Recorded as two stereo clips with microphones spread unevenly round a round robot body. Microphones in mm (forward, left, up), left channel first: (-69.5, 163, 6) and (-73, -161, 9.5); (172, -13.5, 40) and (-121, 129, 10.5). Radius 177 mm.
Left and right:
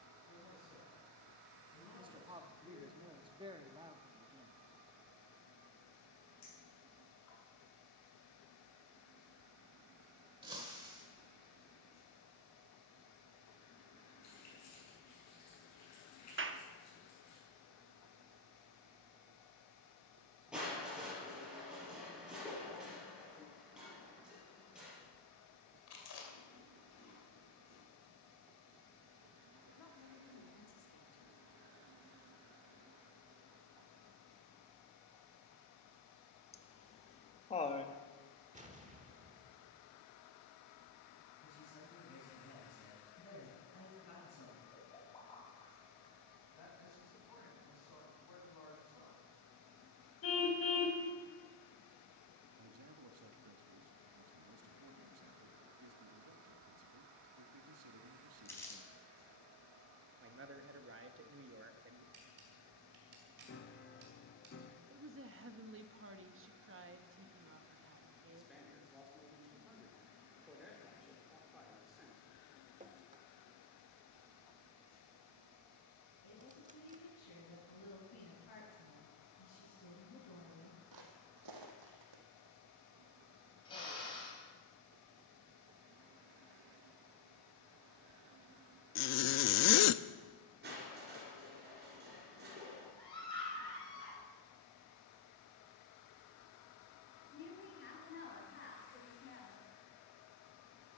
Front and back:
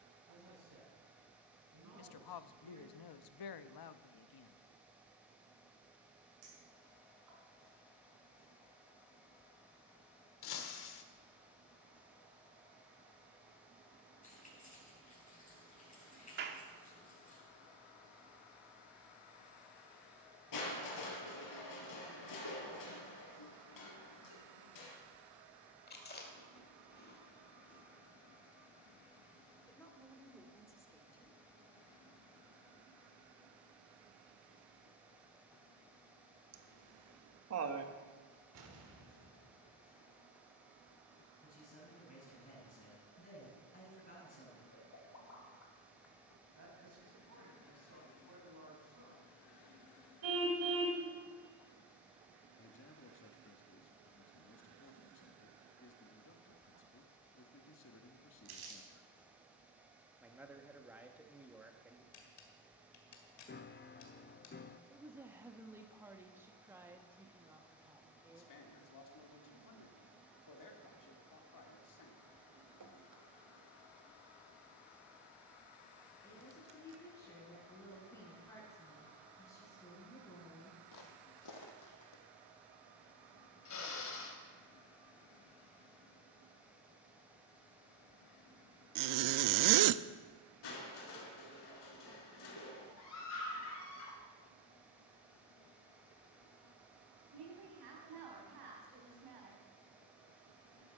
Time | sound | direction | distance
0.3 | a man speaking | 135° left | 8 m
2.0 | a woman speaking | 15° right | 0.8 m
6.4 | a clink | 125° left | 6.5 m
10.4 | breaking glass | 10° right | 1.5 m
14.2 | keys jangling | 40° left | 7 m
16.4 | a clap | 145° right | 1.0 m
20.5 | crushing | 5° right | 4.5 m
25.9 | chewing | 35° left | 2.5 m
29.7 | a woman speaking | 60° left | 2.5 m
36.5 | laughter | 155° left | 1.5 m
38.5 | an explosion | 160° right | 1.8 m
41.4 | a man speaking | 40° left | 8.5 m
44.7 | a pop | 15° left | 6 m
46.5 | a man speaking | 110° left | 6.5 m
50.2 | a car horn | 140° left | 3 m
52.6 | a man speaking | 80° right | 1.2 m
58.5 | crumpling | 170° left | 4 m
60.2 | a man speaking | 125° right | 1.1 m
62.1 | a camera shutter | 35° right | 2.5 m
63.5 | a piano | 35° left | 0.7 m
64.9 | a woman speaking | 130° right | 1.0 m
68.3 | a man speaking | straight ahead | 2 m
72.8 | dripping | 160° right | 1.2 m
76.2 | a woman speaking | 55° left | 7 m
80.9 | footsteps | 55° right | 2 m
83.7 | a drill | 15° left | 2.5 m
89.0 | a zipper | 130° left | 0.5 m
90.6 | crushing | 25° right | 4.5 m
93.0 | a scream | 10° left | 5.5 m
97.3 | a woman speaking | 145° left | 6 m